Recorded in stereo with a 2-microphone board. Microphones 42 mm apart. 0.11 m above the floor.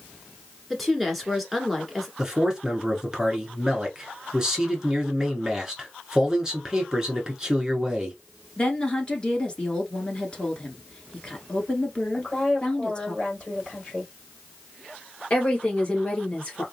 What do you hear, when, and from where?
0.7 s a woman speaking: centre (ahead or behind), 1.1 m
2.2 s a man speaking: 15° right (ahead or behind), 1.2 m
8.6 s a woman speaking: 25° left (ahead or behind), 1.2 m
12.1 s a woman speaking: 20° left (ahead or behind), 3 m
15.3 s a woman speaking: 25° left (ahead or behind), 2 m